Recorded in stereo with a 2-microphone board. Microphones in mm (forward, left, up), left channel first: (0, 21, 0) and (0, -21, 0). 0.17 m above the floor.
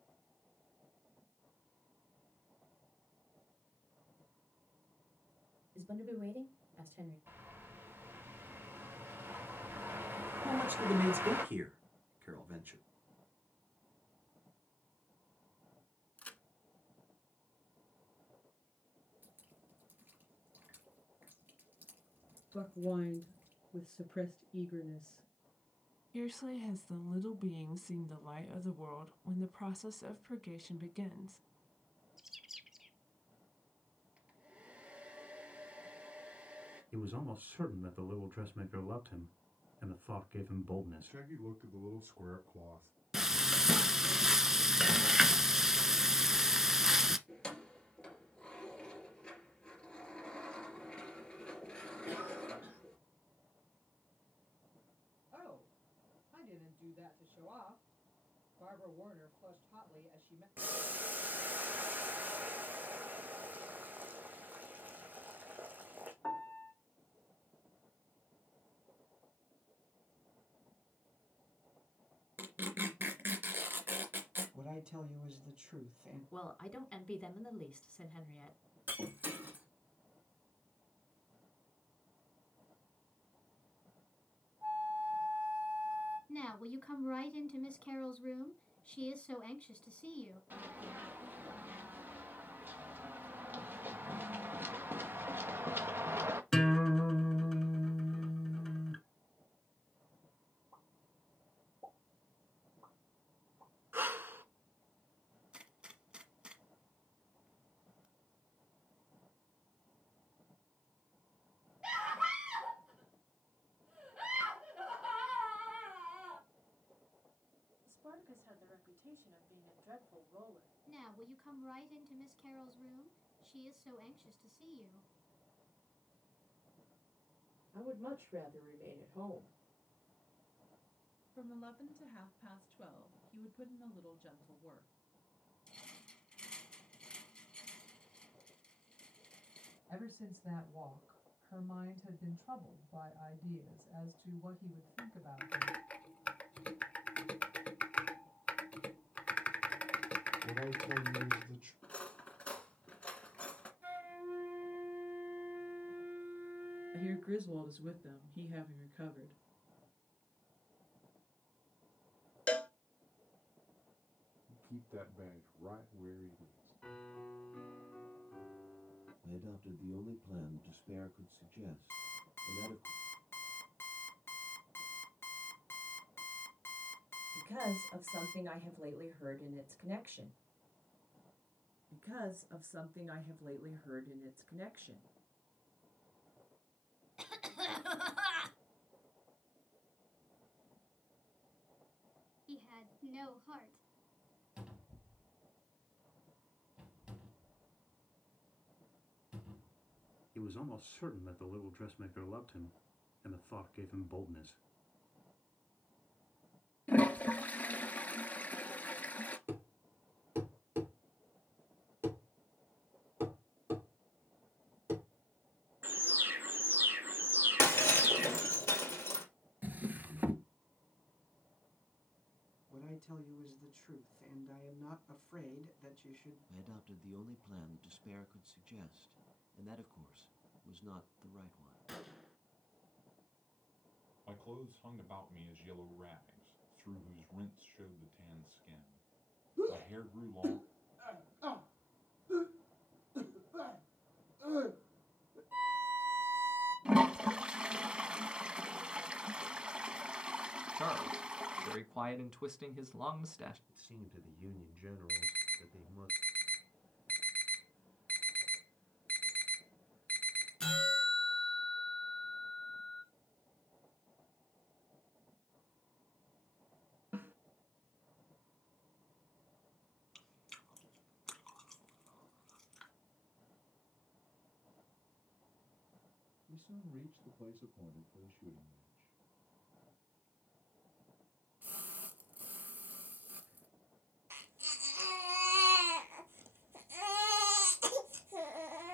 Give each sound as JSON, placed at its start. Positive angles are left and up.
{"t": 5.8, "sound": "a woman speaking", "side_deg": -60, "distance_m": 4.0}
{"t": 7.3, "sound": "a bird", "side_deg": -65, "distance_m": 3.5}
{"t": 10.4, "sound": "a man speaking", "side_deg": -50, "distance_m": 2.5}
{"t": 16.2, "sound": "a crack", "side_deg": 40, "distance_m": 0.7}
{"t": 19.2, "sound": "dripping", "side_deg": -50, "distance_m": 3.5}
{"t": 22.5, "sound": "a woman speaking", "side_deg": 20, "distance_m": 2.5}
{"t": 26.1, "sound": "a woman speaking", "side_deg": 0, "distance_m": 1.1}
{"t": 32.2, "sound": "a bird", "side_deg": -10, "distance_m": 0.7}
{"t": 34.2, "sound": "a hair dryer", "side_deg": -30, "distance_m": 2.0}
{"t": 36.9, "sound": "a man speaking", "side_deg": -45, "distance_m": 2.0}
{"t": 41.1, "sound": "a man speaking", "side_deg": -55, "distance_m": 2.5}
{"t": 43.1, "sound": "frying", "side_deg": -10, "distance_m": 0.7}
{"t": 47.3, "sound": "keys jangling", "side_deg": 25, "distance_m": 2.5}
{"t": 52.0, "sound": "a cough", "side_deg": -50, "distance_m": 2.5}
{"t": 55.3, "sound": "a woman speaking", "side_deg": -45, "distance_m": 4.0}
{"t": 60.6, "sound": "boiling", "side_deg": -45, "distance_m": 1.3}
{"t": 66.2, "sound": "a piano", "side_deg": 45, "distance_m": 1.5}
{"t": 72.4, "sound": "tearing paper", "side_deg": -55, "distance_m": 3.0}
{"t": 74.5, "sound": "a man speaking", "side_deg": -20, "distance_m": 3.5}
{"t": 76.3, "sound": "a woman speaking", "side_deg": 30, "distance_m": 1.6}
{"t": 78.9, "sound": "breaking glass", "side_deg": -45, "distance_m": 4.0}
{"t": 84.6, "sound": "a flute", "side_deg": -35, "distance_m": 3.5}
{"t": 86.3, "sound": "a woman speaking", "side_deg": 30, "distance_m": 1.4}
{"t": 90.5, "sound": "running footsteps", "side_deg": -45, "distance_m": 4.0}
{"t": 96.5, "sound": "a guitar", "side_deg": 10, "distance_m": 1.1}
{"t": 100.7, "sound": "a pop", "side_deg": -45, "distance_m": 4.0}
{"t": 103.9, "sound": "breathing", "side_deg": -60, "distance_m": 0.5}
{"t": 105.5, "sound": "a gunshot", "side_deg": -25, "distance_m": 1.1}
{"t": 111.8, "sound": "a scream", "side_deg": -20, "distance_m": 3.5}
{"t": 117.9, "sound": "a woman speaking", "side_deg": -70, "distance_m": 4.5}
{"t": 120.9, "sound": "a woman speaking", "side_deg": -5, "distance_m": 1.4}
{"t": 127.7, "sound": "a woman speaking", "side_deg": -60, "distance_m": 3.5}
{"t": 131.4, "sound": "a woman speaking", "side_deg": 35, "distance_m": 2.5}
{"t": 135.7, "sound": "a rattle", "side_deg": 25, "distance_m": 1.0}
{"t": 139.9, "sound": "a woman speaking", "side_deg": -45, "distance_m": 5.5}
{"t": 145.0, "sound": "typing on a keyboard", "side_deg": 30, "distance_m": 0.7}
{"t": 150.4, "sound": "a man speaking", "side_deg": -30, "distance_m": 4.0}
{"t": 151.8, "sound": "cutlery clinking", "side_deg": 30, "distance_m": 1.1}
{"t": 153.8, "sound": "a flute", "side_deg": -45, "distance_m": 0.7}
{"t": 156.9, "sound": "a woman speaking", "side_deg": -30, "distance_m": 3.0}
{"t": 162.5, "sound": "a cowbell", "side_deg": 35, "distance_m": 0.6}
{"t": 164.5, "sound": "a man speaking", "side_deg": -60, "distance_m": 4.0}
{"t": 166.8, "sound": "a piano", "side_deg": 25, "distance_m": 1.0}
{"t": 169.2, "sound": "a man speaking", "side_deg": -50, "distance_m": 3.5}
{"t": 171.9, "sound": "an alarm clock", "side_deg": 65, "distance_m": 1.5}
{"t": 177.3, "sound": "a woman speaking", "side_deg": -60, "distance_m": 3.5}
{"t": 181.9, "sound": "a woman speaking", "side_deg": -60, "distance_m": 2.5}
{"t": 187.2, "sound": "a cough", "side_deg": -15, "distance_m": 1.2}
{"t": 192.5, "sound": "a woman speaking", "side_deg": -25, "distance_m": 1.3}
{"t": 194.6, "sound": "a cupboard door", "side_deg": -20, "distance_m": 3.5}
{"t": 200.3, "sound": "a man speaking", "side_deg": 45, "distance_m": 1.9}
{"t": 206.9, "sound": "a toilet flushing", "side_deg": 45, "distance_m": 0.7}
{"t": 209.5, "sound": "a thud", "side_deg": -65, "distance_m": 4.0}
{"t": 215.8, "sound": "an alarm", "side_deg": -50, "distance_m": 3.0}
{"t": 217.6, "sound": "breaking glass", "side_deg": 75, "distance_m": 1.7}
{"t": 219.6, "sound": "a drawer", "side_deg": -45, "distance_m": 0.6}
{"t": 222.7, "sound": "a man speaking", "side_deg": 25, "distance_m": 1.7}
{"t": 226.5, "sound": "a man speaking", "side_deg": -20, "distance_m": 1.1}
{"t": 231.9, "sound": "a gunshot", "side_deg": -5, "distance_m": 0.8}
{"t": 234.3, "sound": "a man speaking", "side_deg": -30, "distance_m": 4.0}
{"t": 239.6, "sound": "a shout", "side_deg": -50, "distance_m": 5.0}
{"t": 245.5, "sound": "a violin", "side_deg": -50, "distance_m": 4.0}
{"t": 246.8, "sound": "a toilet flushing", "side_deg": -25, "distance_m": 0.5}
{"t": 250.8, "sound": "a man speaking", "side_deg": -15, "distance_m": 1.2}
{"t": 253.7, "sound": "a man speaking", "side_deg": -30, "distance_m": 1.2}
{"t": 255.1, "sound": "an alarm", "side_deg": 40, "distance_m": 3.0}
{"t": 260.6, "sound": "a bell", "side_deg": 20, "distance_m": 1.7}
{"t": 267.1, "sound": "a snare drum", "side_deg": -55, "distance_m": 0.5}
{"t": 270.1, "sound": "chewing", "side_deg": 15, "distance_m": 1.6}
{"t": 276.5, "sound": "a man speaking", "side_deg": -40, "distance_m": 4.0}
{"t": 281.6, "sound": "a splash", "side_deg": -45, "distance_m": 1.0}
{"t": 284.3, "sound": "a baby crying", "side_deg": -70, "distance_m": 1.4}